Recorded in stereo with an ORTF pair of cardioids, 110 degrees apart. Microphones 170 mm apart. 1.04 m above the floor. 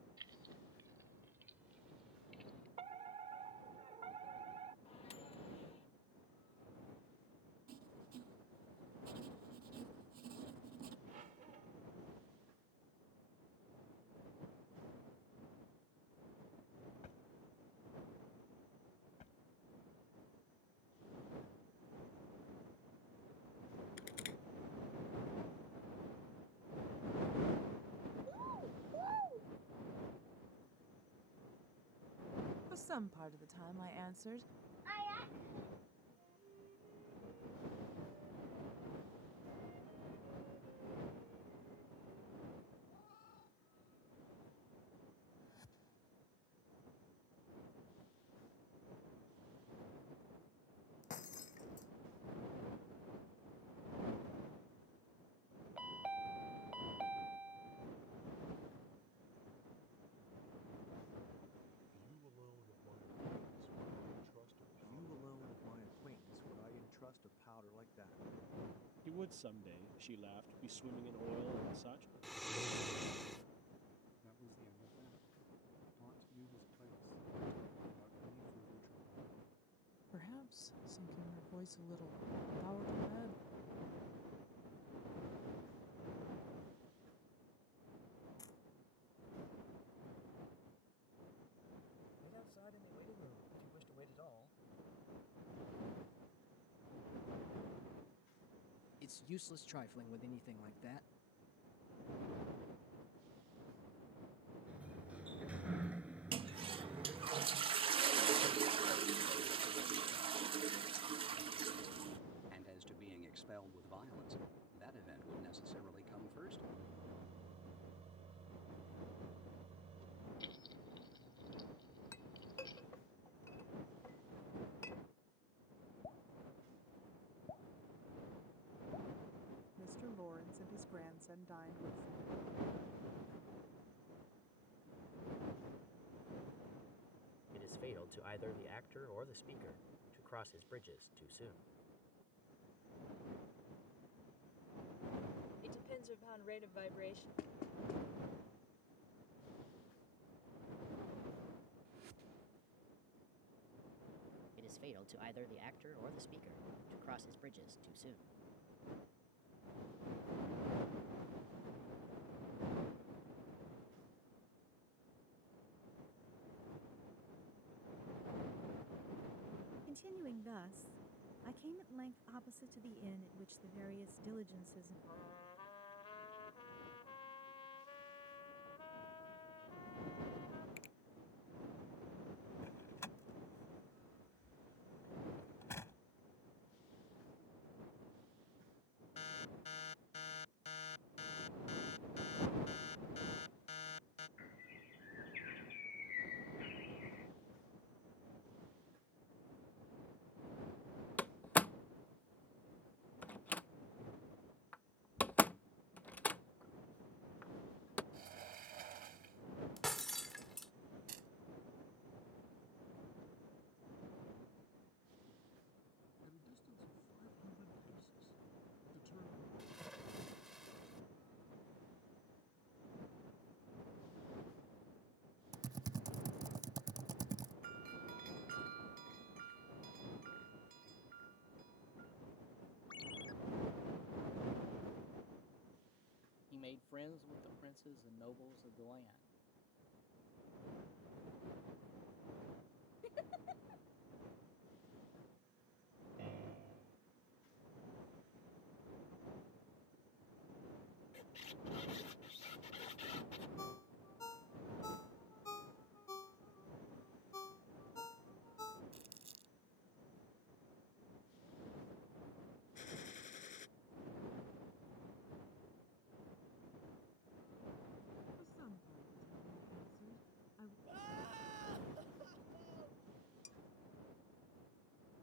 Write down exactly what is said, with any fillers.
For some part of the time, I answered. I actually... Trust a powder like that. He would someday, she laughed, be swimming in oil and such. That was the end of that. Daunt knew his place. Without any further trouble. Perhaps, sinking her voice a little, bowed her head. Wait outside in the waiting room, if you wish to wait at all. It's useless trifling with anything like that. And as to being expelled with violence, that event would necessarily come first. Mister Lawrence and his grandson dined with him. It is fatal to either the actor or the speaker to cross his bridges too soon. It depends upon rate of vibration. It is fatal to either the actor or the speaker to cross his bridges too soon. Continuing thus, I came at length opposite to the inn at which the various diligences... Made friends with the princes and nobles of the land.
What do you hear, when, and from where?
0.2 s keys jangling: 25° right; by 2.7 s 10° left
2.8 s a fire alarm: 40° right
4.8 s a microwave: 35° left
7.7 s writing: 60° right
11.1 s a squeak: 50° right
17.0 s a drawer: 45° left
24.0 s crushing: 65° left
28.3 s a bird: 30° right
32.7 s a woman speaking: 20° right
34.9 s a child speaking: 15° right
36.2 s a flute: 45° right
42.9 s a cat meowing: 60° left
45.4 s a whoosh: 20° left
51.0 s breaking glass: 45° left
55.8 s a chime: 10° right
61.9 s a man speaking: 45° right
64.8 s a man speaking: 15° left
69.0 s a man speaking: 45° right
72.2 s snoring: straight ahead
74.2 s a man speaking: 15° left
80.1 s a woman speaking: 20° left
88.4 s a camera shutter: 20° left
92.2 s a man speaking: 30° left
99.0 s a man speaking: 70° left
104.7 s a sliding door: 10° right
106.3 s a toilet flushing: 35° right
112.5 s a man speaking: 5° right
116.7 s a microwave: 40° right
120.4 s keys jangling: 25° left
122.1 s a clink: 15° left
126.0 s dripping: 35° left
129.8 s a woman speaking: 15° right
137.5 s a man speaking: 10° left
145.6 s a woman speaking: 50° left
147.4 s knocking: 60° left
151.8 s a whoosh: 70° right
154.6 s a man speaking: 50° right
169.9 s a woman speaking: 15° right
175.1 s a trumpet: 30° left
180.8 s a finger snap: 35° left
182.6 s a door slam: 15° left
189.2 s an alarm: 40° left
194.4 s a bird: 65° left
201.2 s a door slam: 10° left
208.1 s a sliding door: 60° right
209.8 s breaking glass: straight ahead
211.1 s a camera shutter: 65° right
216.2 s a man speaking: 30° left
219.6 s a splash: 5° right
225.5 s typing on a keyboard: 20° right
227.6 s a doorbell: 60° right
232.9 s a ringtone: 25° left
236.5 s a man speaking: 35° left
243.0 s a giggle: 65° left
246.2 s a piano: 60° right
251.1 s a squeak: 40° left
253.6 s a ringtone: 15° left
258.9 s crumpling: 35° right
262.8 s a gunshot: 50° left
268.4 s a woman speaking: 20° left
270.9 s crying: 45° right
273.4 s dishes clattering: 40° left